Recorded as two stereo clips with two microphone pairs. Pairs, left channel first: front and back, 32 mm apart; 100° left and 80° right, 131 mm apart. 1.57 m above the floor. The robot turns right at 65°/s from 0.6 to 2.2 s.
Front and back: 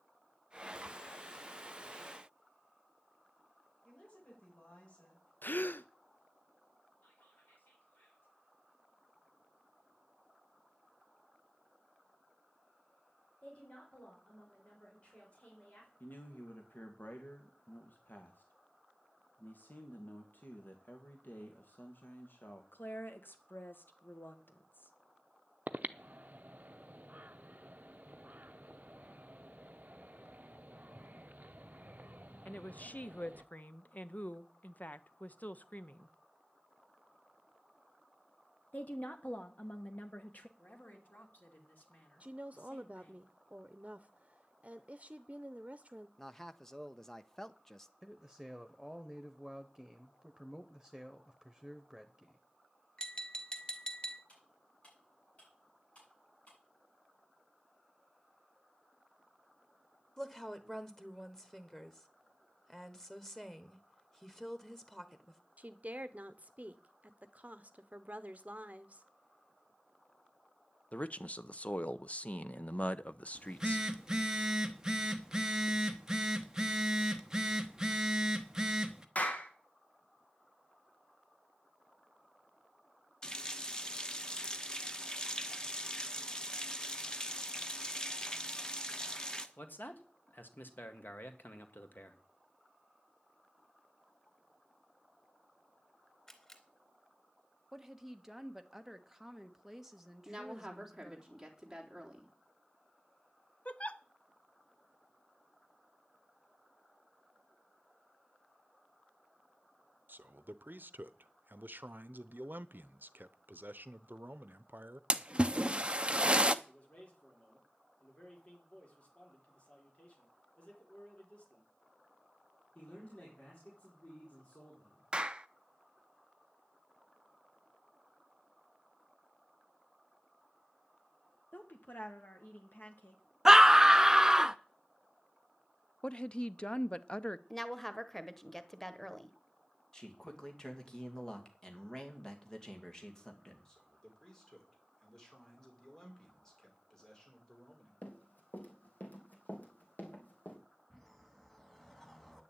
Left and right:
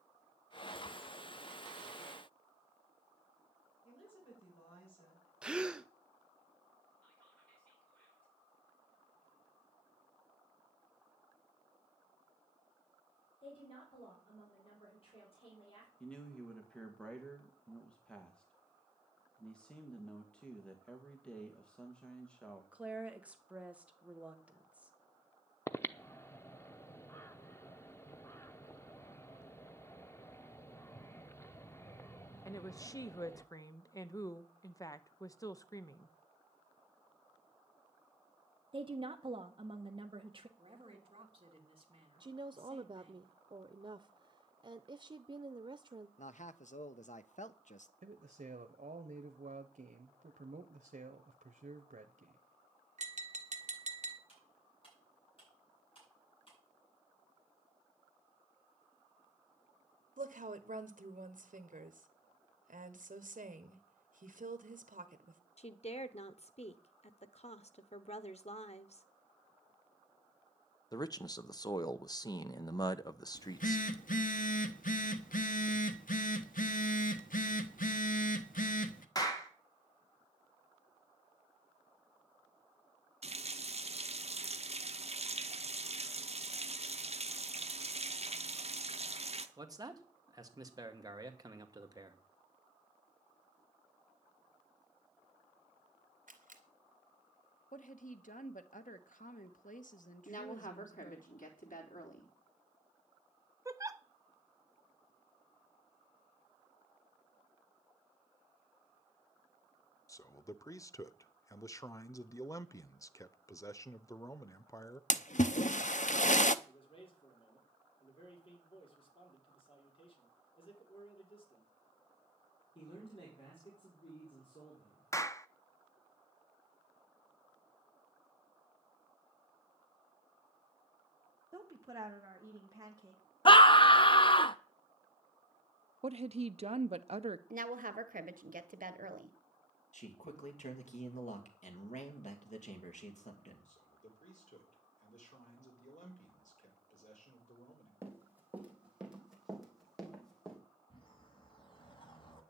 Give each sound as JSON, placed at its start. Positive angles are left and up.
{"t": 3.8, "sound": "a woman speaking", "azimuth_deg": 55, "distance_m": 7.5}
{"t": 5.4, "sound": "a gasp", "azimuth_deg": 5, "distance_m": 0.6}
{"t": 7.0, "sound": "whispering", "azimuth_deg": 20, "distance_m": 5.0}
{"t": 13.4, "sound": "a woman speaking", "azimuth_deg": 55, "distance_m": 5.0}
{"t": 16.0, "sound": "a man speaking", "azimuth_deg": 20, "distance_m": 1.8}
{"t": 22.7, "sound": "a woman speaking", "azimuth_deg": 0, "distance_m": 1.8}
{"t": 25.7, "sound": "breathing", "azimuth_deg": 170, "distance_m": 0.6}
{"t": 32.5, "sound": "a woman speaking", "azimuth_deg": 35, "distance_m": 0.8}
{"t": 38.7, "sound": "a woman speaking", "azimuth_deg": -30, "distance_m": 1.1}
{"t": 40.6, "sound": "a man speaking", "azimuth_deg": -25, "distance_m": 2.5}
{"t": 42.2, "sound": "a woman speaking", "azimuth_deg": -125, "distance_m": 0.6}
{"t": 46.2, "sound": "a man speaking", "azimuth_deg": 80, "distance_m": 0.9}
{"t": 48.0, "sound": "a man speaking", "azimuth_deg": -90, "distance_m": 1.0}
{"t": 53.0, "sound": "tapping", "azimuth_deg": -55, "distance_m": 1.4}
{"t": 54.3, "sound": "cutlery clinking", "azimuth_deg": 55, "distance_m": 8.0}
{"t": 60.2, "sound": "a woman speaking", "azimuth_deg": -70, "distance_m": 1.3}
{"t": 65.6, "sound": "a woman speaking", "azimuth_deg": 140, "distance_m": 1.0}
{"t": 70.9, "sound": "a man speaking", "azimuth_deg": 40, "distance_m": 0.8}
{"t": 73.3, "sound": "a phone buzzing", "azimuth_deg": 110, "distance_m": 1.1}
{"t": 79.2, "sound": "a clap", "azimuth_deg": 40, "distance_m": 2.0}
{"t": 83.2, "sound": "a running tap", "azimuth_deg": -60, "distance_m": 1.0}
{"t": 89.6, "sound": "a man speaking", "azimuth_deg": -15, "distance_m": 1.7}
{"t": 96.3, "sound": "a camera shutter", "azimuth_deg": -70, "distance_m": 2.5}
{"t": 97.7, "sound": "a woman speaking", "azimuth_deg": 100, "distance_m": 1.2}
{"t": 100.2, "sound": "a woman speaking", "azimuth_deg": 100, "distance_m": 3.5}
{"t": 103.7, "sound": "a giggle", "azimuth_deg": -20, "distance_m": 0.7}
{"t": 110.1, "sound": "a man speaking", "azimuth_deg": 170, "distance_m": 0.7}
{"t": 115.1, "sound": "a splash", "azimuth_deg": 125, "distance_m": 0.7}
{"t": 116.7, "sound": "a man speaking", "azimuth_deg": 55, "distance_m": 4.0}
{"t": 122.8, "sound": "a man speaking", "azimuth_deg": 55, "distance_m": 4.0}
{"t": 125.1, "sound": "a clap", "azimuth_deg": 150, "distance_m": 0.6}
{"t": 131.5, "sound": "a woman speaking", "azimuth_deg": -15, "distance_m": 1.4}
{"t": 133.4, "sound": "a scream", "azimuth_deg": 115, "distance_m": 0.5}
{"t": 136.0, "sound": "a woman speaking", "azimuth_deg": -50, "distance_m": 0.6}
{"t": 137.5, "sound": "a woman speaking", "azimuth_deg": -75, "distance_m": 1.3}
{"t": 139.9, "sound": "a man speaking", "azimuth_deg": 75, "distance_m": 2.5}
{"t": 143.7, "sound": "a man speaking", "azimuth_deg": 75, "distance_m": 4.5}
{"t": 148.0, "sound": "running footsteps", "azimuth_deg": -10, "distance_m": 3.0}
{"t": 150.9, "sound": "a whoosh", "azimuth_deg": 80, "distance_m": 1.8}